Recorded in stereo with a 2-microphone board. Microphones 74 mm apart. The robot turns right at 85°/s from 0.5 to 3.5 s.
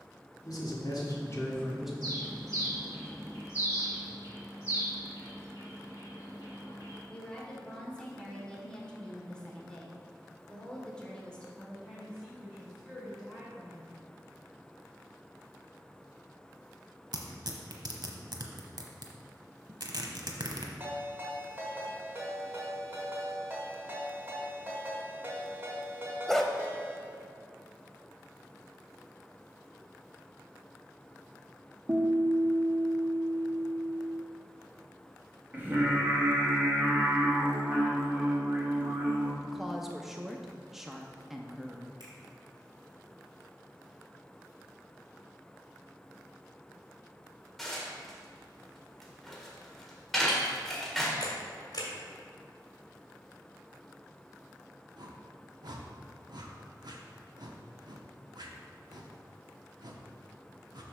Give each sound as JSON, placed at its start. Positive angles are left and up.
{"t": 0.5, "sound": "a man speaking", "azimuth_deg": 65, "distance_m": 1.6}
{"t": 2.0, "sound": "a bird", "side_deg": -75, "distance_m": 2.5}
{"t": 7.1, "sound": "a woman speaking", "side_deg": 10, "distance_m": 1.6}
{"t": 11.6, "sound": "a woman speaking", "side_deg": 5, "distance_m": 2.0}
{"t": 17.1, "sound": "tearing paper", "side_deg": -65, "distance_m": 0.9}
{"t": 20.8, "sound": "a ringtone", "side_deg": -30, "distance_m": 1.7}
{"t": 26.3, "sound": "a dog barking", "side_deg": 5, "distance_m": 0.6}
{"t": 31.9, "sound": "a guitar", "side_deg": -40, "distance_m": 0.7}
{"t": 35.5, "sound": "singing", "side_deg": -25, "distance_m": 1.2}
{"t": 39.4, "sound": "a woman speaking", "side_deg": -5, "distance_m": 0.5}
{"t": 42.0, "sound": "a finger snap", "side_deg": -70, "distance_m": 2.5}
{"t": 47.6, "sound": "dishes clattering", "side_deg": 0, "distance_m": 1.6}
{"t": 51.2, "sound": "a camera shutter", "side_deg": 60, "distance_m": 1.6}
{"t": 55.0, "sound": "a whoosh", "side_deg": -65, "distance_m": 0.8}